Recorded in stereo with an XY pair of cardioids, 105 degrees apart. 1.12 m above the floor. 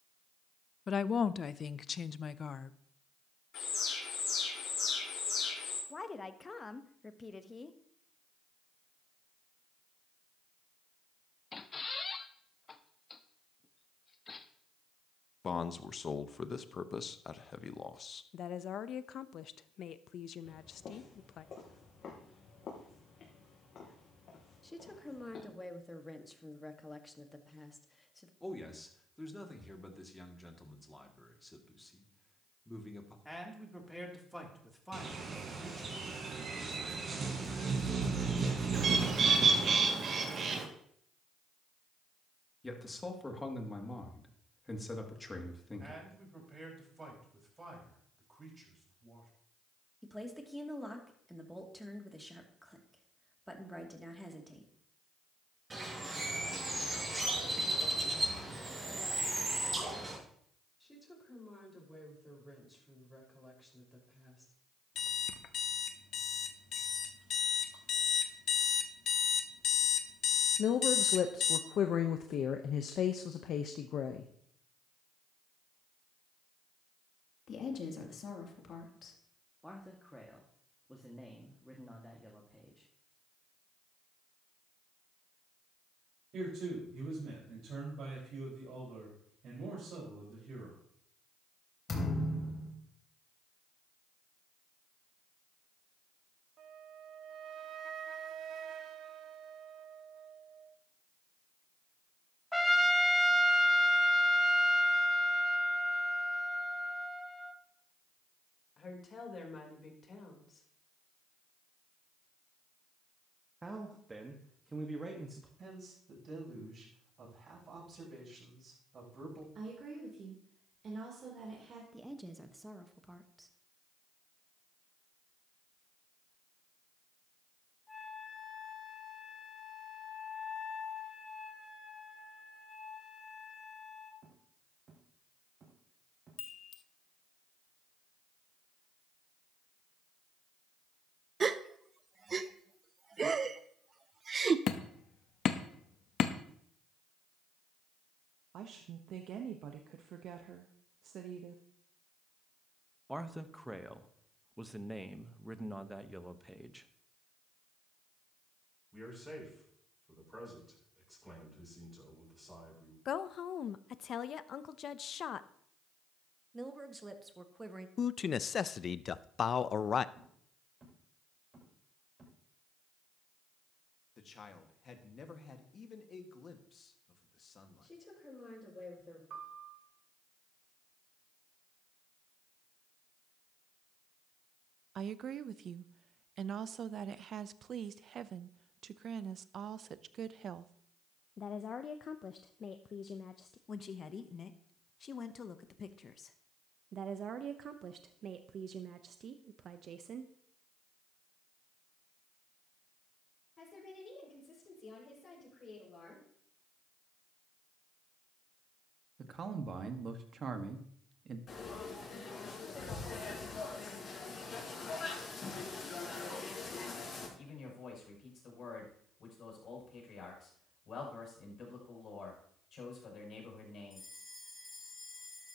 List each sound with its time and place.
0.9 s a woman speaking: 45° left, 0.6 m
3.5 s an alarm: 70° left, 4 m
5.9 s a woman speaking: 25° left, 1.0 m
11.5 s a squeak: 30° left, 0.9 m
15.4 s a man speaking: 40° left, 0.9 m
18.3 s a woman speaking: 65° left, 0.7 m
20.4 s footsteps: 55° left, 4.5 m
24.6 s a woman speaking: 15° left, 1.6 m
28.4 s a man speaking: 10° left, 2.5 m
33.2 s a man speaking: straight ahead, 3 m
34.9 s a bird: 45° right, 4 m
38.7 s a bird: 50° right, 2 m
42.6 s a man speaking: 20° left, 2.5 m
45.8 s a man speaking: 25° right, 5 m
50.0 s a woman speaking: straight ahead, 2.5 m
55.7 s a bird: 25° right, 5 m
60.8 s a woman speaking: 5° left, 5 m
65.0 s an alarm clock: 65° left, 1.1 m
70.6 s a woman speaking: 65° left, 0.9 m
77.5 s a woman speaking: 60° left, 2.5 m
79.6 s a man speaking: 5° left, 1.9 m
86.3 s a man speaking: 60° right, 5 m
91.9 s a thud: 35° left, 3 m
96.6 s a flute: 65° right, 0.7 m
102.5 s a trumpet: 5° left, 1.5 m
108.8 s a woman speaking: 40° left, 3.5 m
113.6 s a man speaking: 20° right, 1.5 m
115.6 s a man speaking: 45° right, 7.5 m
119.5 s a woman speaking: 45° right, 3.5 m
121.9 s a woman speaking: 10° right, 1.3 m
127.9 s a flute: 20° left, 2.5 m
134.2 s footsteps: 45° right, 4.5 m
136.4 s a chime: 45° left, 0.7 m
141.4 s a gasp: 35° right, 0.7 m
144.7 s hammering: 65° left, 1.0 m
148.5 s a woman speaking: 65° right, 1.0 m
153.1 s a man speaking: 5° right, 1.1 m
158.9 s a man speaking: 5° right, 6 m
163.1 s a woman speaking: 55° left, 0.6 m
166.5 s a woman speaking: 20° right, 1.6 m
168.0 s a man speaking: 45° left, 0.5 m
170.2 s footsteps: 30° right, 7.5 m
174.2 s a man speaking: 45° left, 1.7 m
177.8 s a woman speaking: 20° left, 6 m
179.3 s a piano: 60° right, 3 m
184.9 s a woman speaking: 55° right, 0.6 m
191.4 s a woman speaking: 45° left, 0.7 m
193.7 s a woman speaking: 45° left, 0.9 m
196.9 s a woman speaking: 55° right, 0.8 m
203.6 s a woman speaking: 40° left, 6 m
209.2 s a man speaking: 45° right, 1.6 m
211.5 s frying: 45° left, 5 m
217.4 s a man speaking: 55° left, 6.5 m
223.9 s a bell: 25° left, 6.5 m